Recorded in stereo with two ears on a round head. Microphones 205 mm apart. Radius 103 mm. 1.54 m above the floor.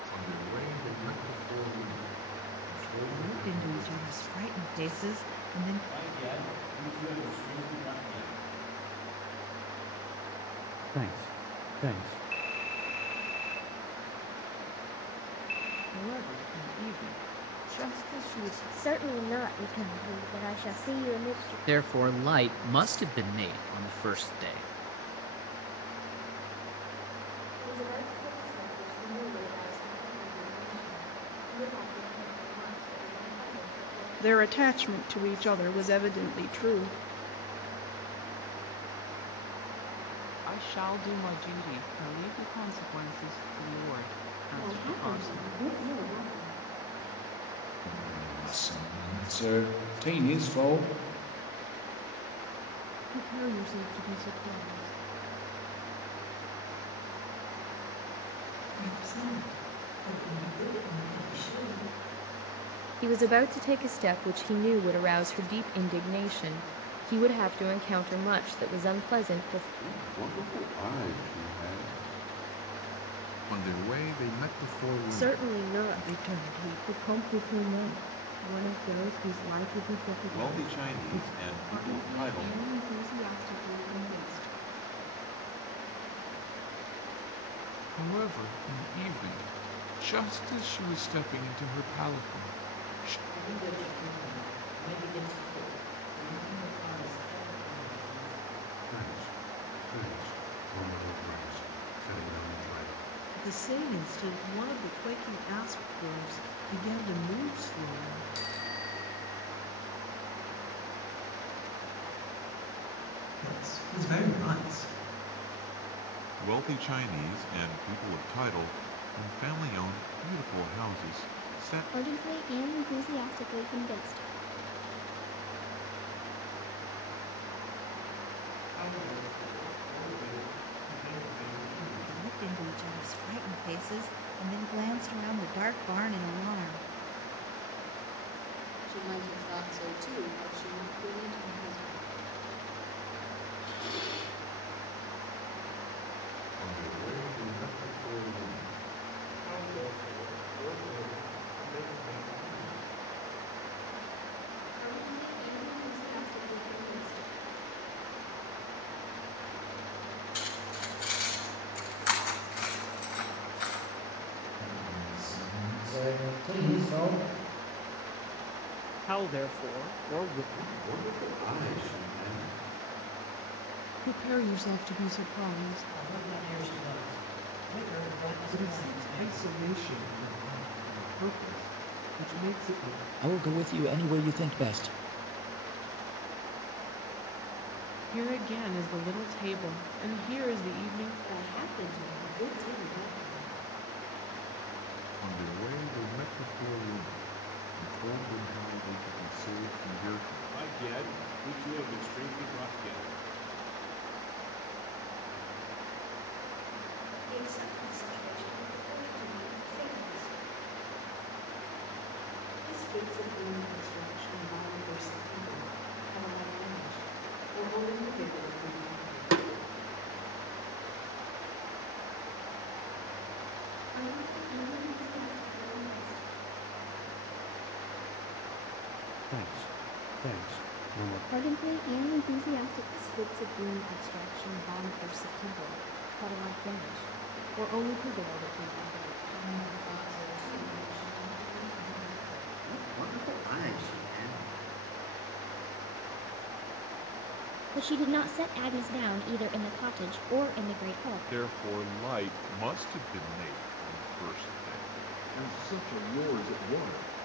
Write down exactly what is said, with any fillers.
What we can do is draw these frightened faces and then Thanks. Thanks. However, in the evening, just as she was certainly not intending that I shall see you amidst your... Therefore, light must have been made on the first day. Their attachment to each other was evidently true. I shall do my duty and leave the consequences to the Lord, answered the parson. Some certain his fault. Prepare yourself to be surprised. Perhaps not. That would be good for me if you should. He was about to take a step which he knew would arouse her deep indignation. He would have to encounter much that was unpleasant before. Wonderful eyes she had. On their way, they met the four women. Certainly not, returned he. The Comte de Tournay, one of those whose life would be jeopardized. Wealthy Chinese and people of title. Very enthusiastically convinced. However, in the evening, just as she was stepping into her palanquin, she... Having read your compliment, I begin to hope that you can reprise everything that you do. Thanks. Thanks. Wonderful grace, setting me on the trail. At the same instant, one of the quaking asp-groves began to move slowly. Yes, he's very nice. Wealthy Chinese and people of title and family-owned beautiful houses sat ardently and enthusiastically convinced. How therefore, four women who then remained eating. They looked into each other's frightened faces and then glanced around the dark barn in alarm. She might have thought so too had she not given it to her husband. On their way, they met the four women. How therefore, four women who then remained eating. Ardently and enthusiastically convinced. How therefore, or with wonderful eyes she had. Prepare yourself to be surprised. I hope not hear she does. Make her quite a surprise. It is this isolation from life and purpose which makes it work. I will go with you anywhere you think best. Here again is the little table, and here is the evening. But I have been to a good deal about them. On their way, they met the four women and told them how they could be saved from their trouble. By Gad, we two have been strangely brought together. He accepted the situation and proposed to me to favor us. This speaks of human construction and biodiversity people have a right advantage, or only prohibited from property. I don't think anyone enthusiastically convinced. Thanks. Thanks. Mama. Ardently and enthusiastic speaks of human abstraction, biodiversity people have a right advantage, or only prevailed if we operate. I might have thought so too, had she not given it to her husband. What wonderful eyes she had. But she did not set Agnes down either in the cottage or in the great hall. Therefore light must have been made on the first day. And such a lord's it was,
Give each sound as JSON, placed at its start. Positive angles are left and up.
{"t": 0.1, "sound": "a man speaking", "side_deg": -85, "distance_m": 4.5}
{"t": 3.1, "sound": "a woman speaking", "side_deg": -35, "distance_m": 0.8}
{"t": 5.9, "sound": "a man speaking", "side_deg": 5, "distance_m": 8.0}
{"t": 10.9, "sound": "a man speaking", "side_deg": -10, "distance_m": 0.6}
{"t": 12.3, "sound": "a phone ringing", "side_deg": 0, "distance_m": 8.0}
{"t": 15.9, "sound": "a woman speaking", "side_deg": 10, "distance_m": 1.2}
{"t": 18.8, "sound": "a woman speaking", "side_deg": 10, "distance_m": 0.5}
{"t": 21.7, "sound": "a man speaking", "side_deg": -50, "distance_m": 0.5}
{"t": 27.6, "sound": "a woman speaking", "side_deg": -15, "distance_m": 5.5}
{"t": 34.2, "sound": "a woman speaking", "side_deg": 45, "distance_m": 0.6}
{"t": 40.5, "sound": "a woman speaking", "side_deg": 80, "distance_m": 0.7}
{"t": 44.6, "sound": "a woman speaking", "side_deg": -25, "distance_m": 3.0}
{"t": 47.9, "sound": "a man speaking", "side_deg": 30, "distance_m": 3.0}
{"t": 53.1, "sound": "a woman speaking", "side_deg": -55, "distance_m": 2.0}
{"t": 58.7, "sound": "a woman speaking", "side_deg": 75, "distance_m": 9.0}
{"t": 63.0, "sound": "a woman speaking", "side_deg": -40, "distance_m": 0.7}
{"t": 69.8, "sound": "a man speaking", "side_deg": 15, "distance_m": 3.0}
{"t": 73.5, "sound": "a man speaking", "side_deg": 70, "distance_m": 1.1}
{"t": 75.1, "sound": "a woman speaking", "side_deg": -35, "distance_m": 0.7}
{"t": 76.9, "sound": "a woman speaking", "side_deg": -55, "distance_m": 1.3}
{"t": 80.3, "sound": "a man speaking", "side_deg": 5, "distance_m": 3.5}
{"t": 81.7, "sound": "a woman speaking", "side_deg": -70, "distance_m": 2.5}
{"t": 88.0, "sound": "a woman speaking", "side_deg": 80, "distance_m": 0.9}
{"t": 93.3, "sound": "a man speaking", "side_deg": 35, "distance_m": 6.5}
{"t": 98.9, "sound": "a man speaking", "side_deg": 70, "distance_m": 4.5}
{"t": 103.4, "sound": "a woman speaking", "side_deg": 60, "distance_m": 1.2}
{"t": 108.3, "sound": "a bicycle bell", "side_deg": 80, "distance_m": 4.5}
{"t": 113.4, "sound": "a woman speaking", "side_deg": 65, "distance_m": 8.0}
{"t": 116.4, "sound": "a man speaking", "side_deg": -75, "distance_m": 0.8}
{"t": 121.9, "sound": "a woman speaking", "side_deg": 25, "distance_m": 0.8}
{"t": 128.8, "sound": "a man speaking", "side_deg": 85, "distance_m": 8.0}
{"t": 132.1, "sound": "a woman speaking", "side_deg": -35, "distance_m": 1.0}
{"t": 138.9, "sound": "a woman speaking", "side_deg": -15, "distance_m": 4.0}
{"t": 143.6, "sound": "dishes clattering", "side_deg": 20, "distance_m": 3.0}
{"t": 146.6, "sound": "a man speaking", "side_deg": 5, "distance_m": 6.0}
{"t": 149.4, "sound": "a man speaking", "side_deg": 20, "distance_m": 5.5}
{"t": 154.8, "sound": "a woman speaking", "side_deg": 70, "distance_m": 6.0}
{"t": 160.3, "sound": "cutlery clinking", "side_deg": 40, "distance_m": 6.5}
{"t": 164.6, "sound": "a man speaking", "side_deg": -20, "distance_m": 7.0}
{"t": 169.1, "sound": "a man speaking", "side_deg": 5, "distance_m": 0.7}
{"t": 170.5, "sound": "a man speaking", "side_deg": -30, "distance_m": 6.0}
{"t": 174.1, "sound": "a woman speaking", "side_deg": 70, "distance_m": 0.9}
{"t": 175.9, "sound": "a man speaking", "side_deg": 30, "distance_m": 7.5}
{"t": 178.5, "sound": "a man speaking", "side_deg": -80, "distance_m": 2.5}
{"t": 183.2, "sound": "a man speaking", "side_deg": -25, "distance_m": 0.8}
{"t": 188.1, "sound": "a woman speaking", "side_deg": -5, "distance_m": 1.1}
{"t": 191.2, "sound": "a woman speaking", "side_deg": 35, "distance_m": 4.0}
{"t": 195.2, "sound": "a man speaking", "side_deg": 70, "distance_m": 1.3}
{"t": 200.5, "sound": "a man speaking", "side_deg": 5, "distance_m": 3.5}
{"t": 207.3, "sound": "a woman speaking", "side_deg": -40, "distance_m": 6.0}
{"t": 212.7, "sound": "a woman speaking", "side_deg": 35, "distance_m": 6.5}
{"t": 219.3, "sound": "a snare drum", "side_deg": -55, "distance_m": 1.6}
{"t": 223.9, "sound": "a woman speaking", "side_deg": -55, "distance_m": 8.5}
{"t": 229.3, "sound": "a man speaking", "side_deg": 25, "distance_m": 1.0}
{"t": 231.3, "sound": "a woman speaking", "side_deg": 35, "distance_m": 0.7}
{"t": 232.9, "sound": "a woman speaking", "side_deg": -20, "distance_m": 1.6}
{"t": 239.2, "sound": "a woman speaking", "side_deg": 35, "distance_m": 7.5}
{"t": 242.7, "sound": "a man speaking", "side_deg": -50, "distance_m": 4.0}
{"t": 247.8, "sound": "a woman speaking", "side_deg": -25, "distance_m": 0.7}
{"t": 251.3, "sound": "a man speaking", "side_deg": -5, "distance_m": 0.6}
{"t": 255.3, "sound": "a man speaking", "side_deg": 55, "distance_m": 1.6}